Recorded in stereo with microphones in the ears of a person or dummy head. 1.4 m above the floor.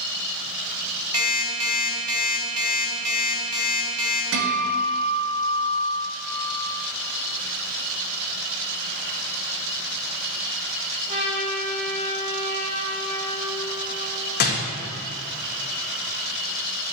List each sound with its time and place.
1.1 s an alarm clock: 20° right (ahead or behind), 4.5 m
4.3 s a guitar: 65° right (ahead or behind), 1.9 m
11.1 s a trumpet: 35° right (ahead or behind), 4.5 m
14.4 s a door slam: 50° left (ahead or behind), 1.7 m